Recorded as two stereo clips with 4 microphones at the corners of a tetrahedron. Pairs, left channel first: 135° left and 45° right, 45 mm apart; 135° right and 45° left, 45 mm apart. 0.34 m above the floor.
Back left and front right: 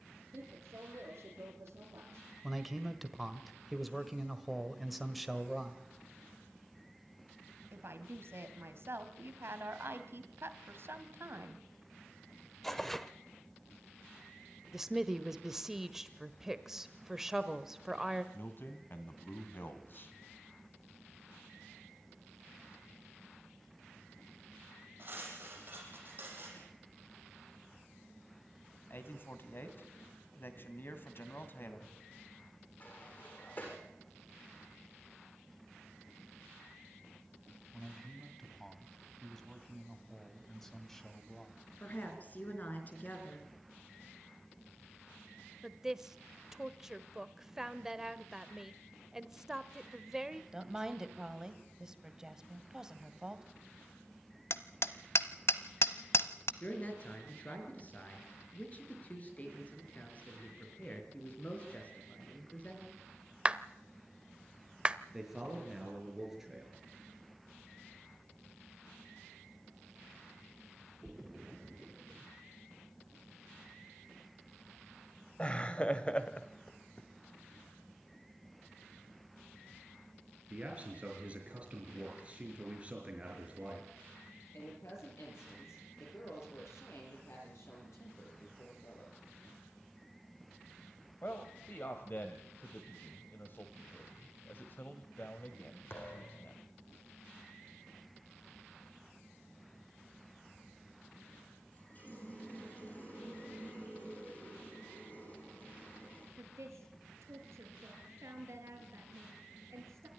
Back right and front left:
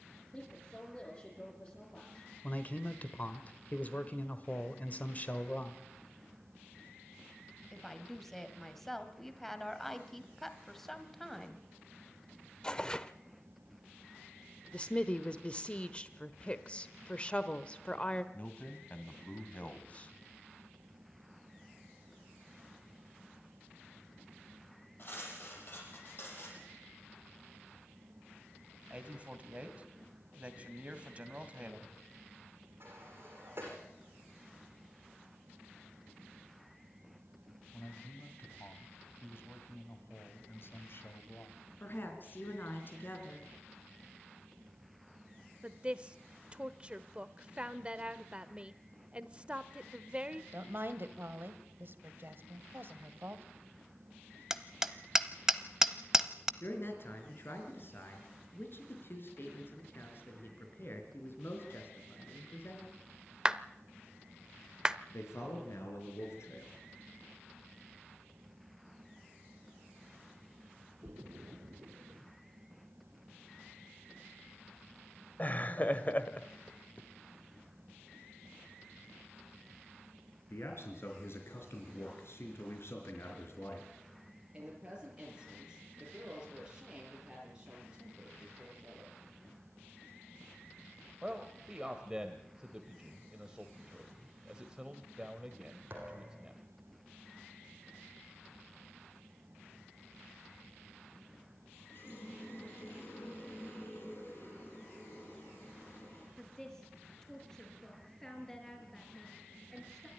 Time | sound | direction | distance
0.2 | a woman speaking | 70° right | 9 m
2.4 | a man speaking | 135° right | 1.5 m
7.7 | a woman speaking | 50° right | 1.8 m
12.6 | tearing paper | 150° right | 0.8 m
14.7 | a woman speaking | 115° right | 1.1 m
18.3 | a man speaking | 170° left | 1.9 m
25.0 | cutlery clinking | 90° right | 7 m
28.9 | a man speaking | 105° left | 2 m
32.8 | a sliding door | 85° left | 7.5 m
37.7 | a man speaking | 145° right | 2.5 m
41.8 | a woman speaking | 175° right | 4 m
45.6 | a woman speaking | 20° left | 0.8 m
50.5 | a woman speaking | 30° left | 1.5 m
54.5 | hammering | 125° left | 0.9 m
56.6 | a man speaking | 170° right | 4.5 m
63.5 | a clap | 10° right | 0.7 m
65.1 | a man speaking | 130° right | 5 m
71.0 | a splash | 40° left | 1.2 m
75.4 | laughter | 170° right | 1.2 m
80.5 | a man speaking | 110° right | 4.5 m
84.5 | a woman speaking | 115° left | 8.5 m
91.2 | a man speaking | 115° left | 1.5 m
95.9 | a thud | 95° left | 4 m
101.7 | a running tap | 170° right | 9 m
106.4 | a woman speaking | 55° right | 5 m